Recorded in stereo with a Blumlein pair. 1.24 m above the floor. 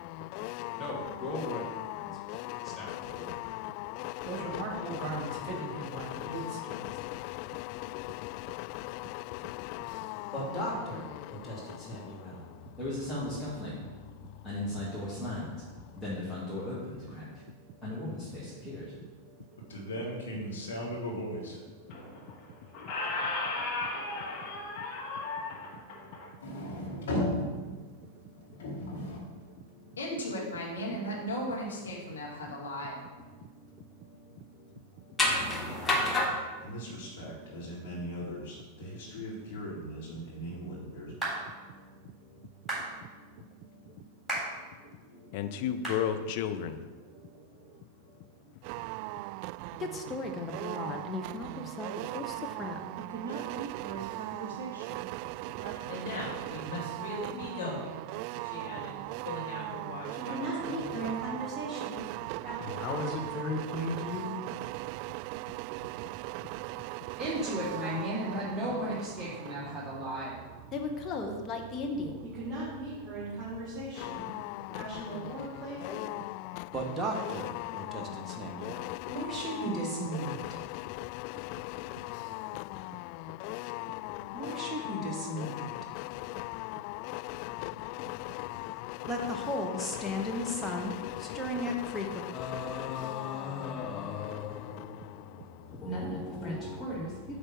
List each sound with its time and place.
0.8 s a man speaking: 15° left, 2 m
4.2 s a man speaking: 35° right, 2.5 m
10.3 s a man speaking: 15° left, 2.5 m
12.8 s a man speaking: straight ahead, 1.9 m
19.6 s a man speaking: 65° left, 1.7 m
21.9 s a squeak: 35° left, 1.8 m
26.4 s a sliding door: 60° left, 2 m
30.0 s a woman speaking: 70° left, 1.8 m
35.2 s scissors: 15° left, 1.3 m
36.6 s a man speaking: 50° left, 2 m
41.2 s a clap: 5° left, 3.5 m
45.3 s a man speaking: 45° left, 0.5 m
49.8 s a woman speaking: 20° left, 0.8 m
53.0 s a woman speaking: 50° right, 0.7 m
55.9 s a woman speaking: 55° left, 2 m
60.2 s a woman speaking: 10° right, 3.5 m
62.6 s a man speaking: 35° left, 1.1 m
67.2 s a woman speaking: 5° right, 2.5 m
70.7 s a woman speaking: 30° left, 1.1 m
72.2 s a woman speaking: 20° right, 3 m
76.7 s a man speaking: 20° right, 1.2 m
79.1 s a woman speaking: 5° right, 3.5 m
84.3 s a woman speaking: 15° right, 2 m
89.1 s a woman speaking: 5° left, 1.2 m
92.3 s singing: 30° left, 0.5 m
95.8 s a woman speaking: 10° left, 2 m